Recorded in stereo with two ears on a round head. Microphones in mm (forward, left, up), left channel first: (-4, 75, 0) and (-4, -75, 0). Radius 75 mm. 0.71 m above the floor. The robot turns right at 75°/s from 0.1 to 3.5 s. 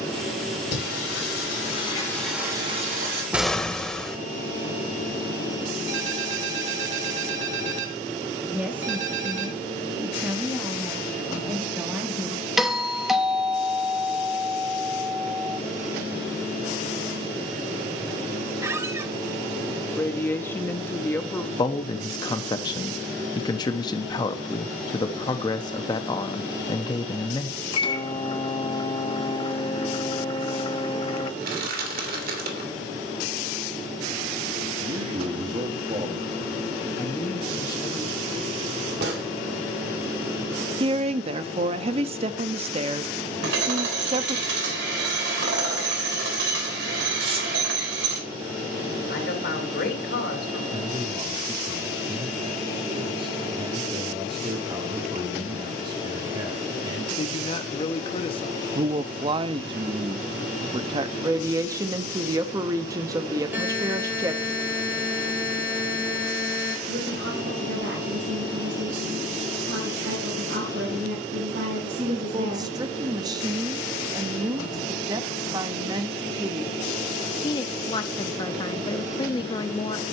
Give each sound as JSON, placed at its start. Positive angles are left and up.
{"t": 0.7, "sound": "singing", "side_deg": 60, "distance_m": 5.0}
{"t": 3.3, "sound": "an explosion", "side_deg": -10, "distance_m": 0.7}
{"t": 5.9, "sound": "a ringtone", "side_deg": -75, "distance_m": 1.9}
{"t": 8.5, "sound": "a woman speaking", "side_deg": -10, "distance_m": 1.2}
{"t": 12.6, "sound": "a doorbell", "side_deg": -5, "distance_m": 0.9}
{"t": 18.6, "sound": "a squeak", "side_deg": -15, "distance_m": 0.6}
{"t": 19.9, "sound": "a woman speaking", "side_deg": 10, "distance_m": 0.7}
{"t": 21.6, "sound": "a man speaking", "side_deg": 25, "distance_m": 0.8}
{"t": 27.7, "sound": "a microwave", "side_deg": 30, "distance_m": 0.9}
{"t": 31.4, "sound": "crushing", "side_deg": -55, "distance_m": 2.5}
{"t": 34.8, "sound": "a man speaking", "side_deg": -30, "distance_m": 1.2}
{"t": 37.0, "sound": "a man speaking", "side_deg": 25, "distance_m": 1.1}
{"t": 39.0, "sound": "a gunshot", "side_deg": -70, "distance_m": 2.0}
{"t": 40.8, "sound": "a woman speaking", "side_deg": -35, "distance_m": 0.7}
{"t": 43.4, "sound": "hammering", "side_deg": -75, "distance_m": 2.5}
{"t": 47.2, "sound": "tearing paper", "side_deg": -35, "distance_m": 2.5}
{"t": 49.1, "sound": "a man speaking", "side_deg": 65, "distance_m": 3.0}
{"t": 50.7, "sound": "a man speaking", "side_deg": -30, "distance_m": 1.8}
{"t": 57.2, "sound": "a man speaking", "side_deg": 30, "distance_m": 0.6}
{"t": 58.8, "sound": "a man speaking", "side_deg": -30, "distance_m": 0.5}
{"t": 61.2, "sound": "a woman speaking", "side_deg": -20, "distance_m": 0.7}
{"t": 63.5, "sound": "a buzzer", "side_deg": -10, "distance_m": 2.0}
{"t": 66.9, "sound": "a woman speaking", "side_deg": -75, "distance_m": 4.0}
{"t": 72.0, "sound": "a woman speaking", "side_deg": -25, "distance_m": 0.9}
{"t": 77.4, "sound": "a woman speaking", "side_deg": 25, "distance_m": 0.5}